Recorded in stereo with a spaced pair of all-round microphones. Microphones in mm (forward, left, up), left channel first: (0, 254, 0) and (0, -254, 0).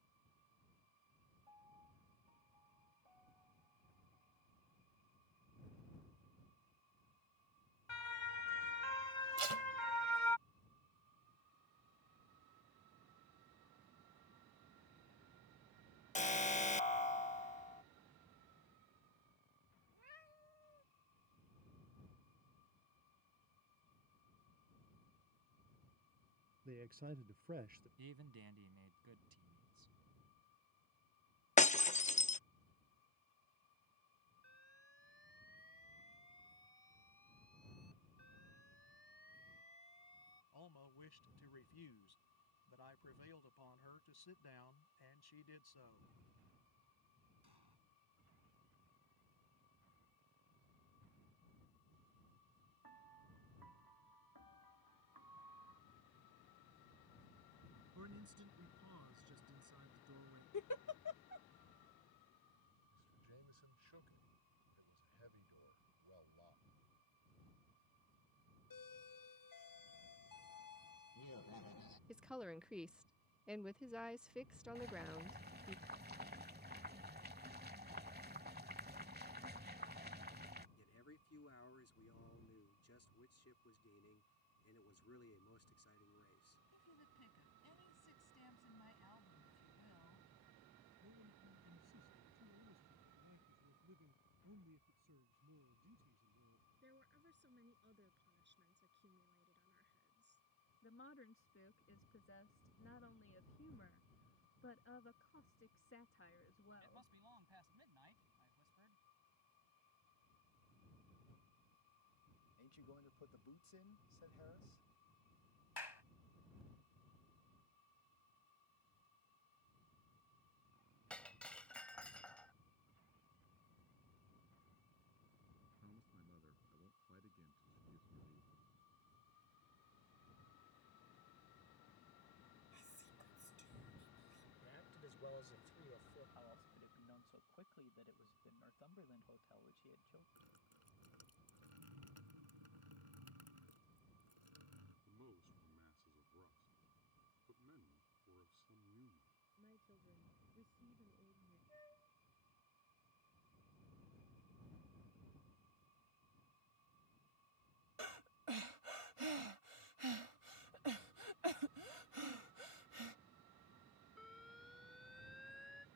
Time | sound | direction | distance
1.5 | a piano | 75° right (ahead or behind) | ?
7.9 | a siren | 55° left (ahead or behind) | ?
9.4 | tape being pulled | 75° right (ahead or behind) | ?
16.1 | an alarm | 15° left (ahead or behind) | ?
19.9 | a cat meowing | 85° right | ?
26.6 | a man speaking | 20° right (ahead or behind) | ?
28.0 | a man speaking | 45° right (ahead or behind) | ?
31.6 | breaking glass | 15° left (ahead or behind) | ?
34.4 | an alarm | 50° right (ahead or behind) | ?
40.5 | a man speaking | 45° left (ahead or behind) | ?
47.4 | an explosion | 50° right (ahead or behind) | ?
52.8 | a piano | 45° right (ahead or behind) | ?
58.0 | a man speaking | 35° right (ahead or behind) | ?
60.5 | a giggle | 35° left (ahead or behind) | ?
62.9 | a man speaking | 65° right (ahead or behind) | ?
68.7 | a doorbell | 40° left (ahead or behind) | ?
72.1 | a woman speaking | centre (ahead or behind) | ?
74.8 | boiling | 20° right (ahead or behind) | ?
80.8 | a man speaking | 30° left (ahead or behind) | ?
86.7 | a woman speaking | 45° left (ahead or behind) | ?
91.0 | a man speaking | 35° right (ahead or behind) | ?
96.8 | a woman speaking | 20° right (ahead or behind) | ?
100.8 | a woman speaking | 25° left (ahead or behind) | ?
106.8 | a man speaking | 60° right (ahead or behind) | ?
112.6 | a man speaking | 75° left (ahead or behind) | ?
115.8 | a clap | 50° left (ahead or behind) | ?
121.1 | breaking glass | centre (ahead or behind) | ?
125.8 | a man speaking | 20° right (ahead or behind) | ?
132.7 | whispering | 55° right (ahead or behind) | ?
134.6 | a man speaking | 20° left (ahead or behind) | ?
136.3 | a man speaking | 70° left (ahead or behind) | ?
140.3 | dripping | 75° right (ahead or behind) | ?
145.1 | a man speaking | 35° right (ahead or behind) | ?
149.6 | a woman speaking | 15° right (ahead or behind) | ?
151.7 | a flute | 80° right | ?
158.0 | breathing | 80° right | ?
164.2 | an alarm | centre (ahead or behind) | ?